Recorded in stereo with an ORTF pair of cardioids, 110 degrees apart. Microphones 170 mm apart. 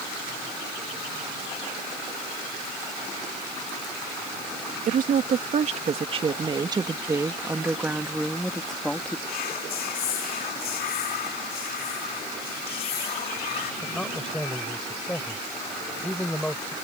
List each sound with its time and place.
4.9 s a woman speaking: 50° right; by 9.2 s 5° left
9.3 s whispering: 60° left
13.8 s a man speaking: 5° left